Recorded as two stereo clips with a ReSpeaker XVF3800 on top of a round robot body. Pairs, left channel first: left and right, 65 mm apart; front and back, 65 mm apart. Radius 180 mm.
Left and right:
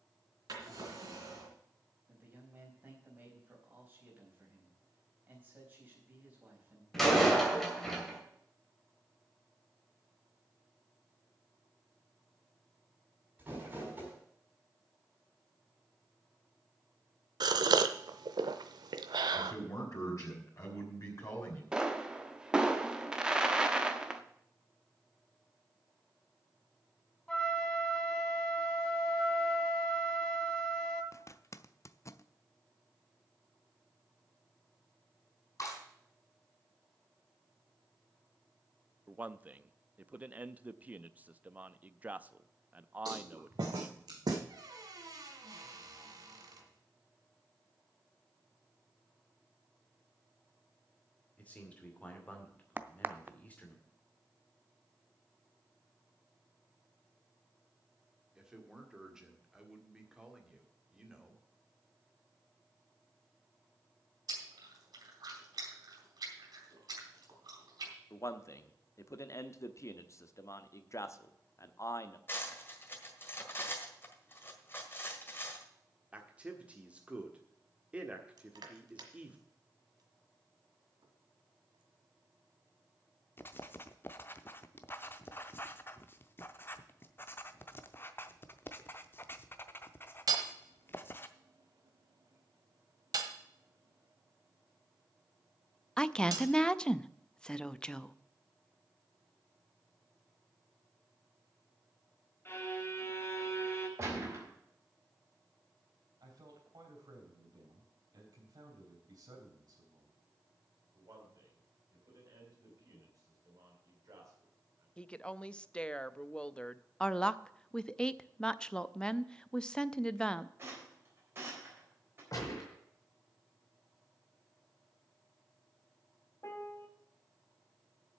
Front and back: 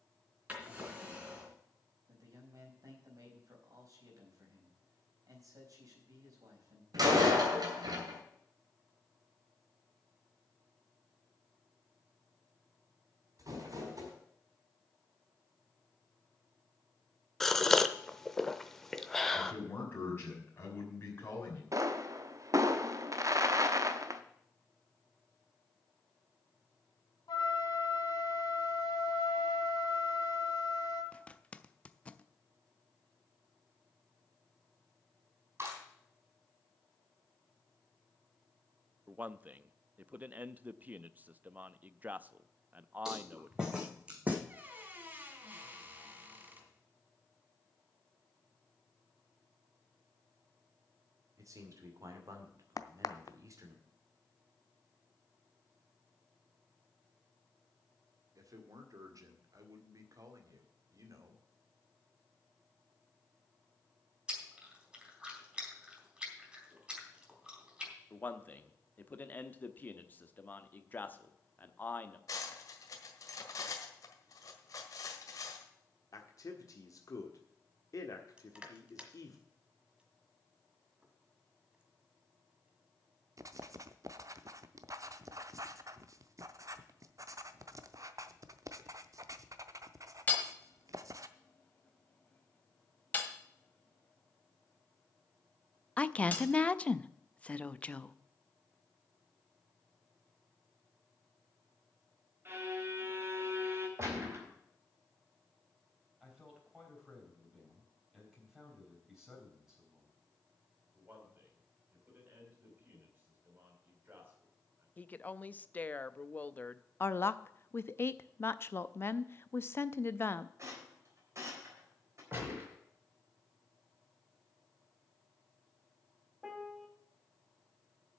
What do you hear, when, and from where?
0.5 s a drawer: 115° right, 3.5 m
2.1 s a man speaking: 155° right, 5 m
6.9 s a door slam: 175° left, 2.5 m
13.4 s crumpling: 155° right, 5.5 m
17.4 s a gasp: 85° right, 0.6 m
19.3 s a man speaking: 55° left, 3.5 m
21.7 s a pop: 170° right, 1.2 m
27.3 s a flute: 15° left, 2 m
31.1 s a zipper: 65° left, 0.7 m
35.6 s a clap: 130° left, 5 m
39.1 s a man speaking: 135° right, 0.7 m
43.0 s footsteps: 100° right, 3.5 m; by 44.4 s 115° right, 1.7 m
44.5 s a squeak: 120° right, 1.6 m
51.4 s a man speaking: 155° left, 2.5 m
52.8 s a crack: 30° right, 0.7 m
58.4 s a man speaking: 170° right, 2 m
64.3 s chewing: 105° right, 4 m
68.1 s a man speaking: 55° left, 1.1 m
72.3 s cutlery clinking: 30° left, 1.7 m
76.1 s a man speaking: 20° right, 1.6 m
78.4 s crushing: 105° right, 1.5 m
83.4 s writing: 145° left, 0.6 m
90.3 s hammering: 65° right, 1.2 m
96.0 s a woman speaking: 30° left, 0.7 m
102.5 s a violin: 135° left, 1.9 m
104.0 s a gunshot: 140° right, 4 m
106.2 s a man speaking: 100° right, 4 m
110.9 s a man speaking: 125° right, 4 m
115.0 s a woman speaking: 30° left, 0.7 m
117.0 s a woman speaking: 15° left, 0.7 m
120.6 s a rattle: 145° right, 4 m
122.3 s a gunshot: 125° left, 4 m
126.4 s a piano: 100° left, 1.6 m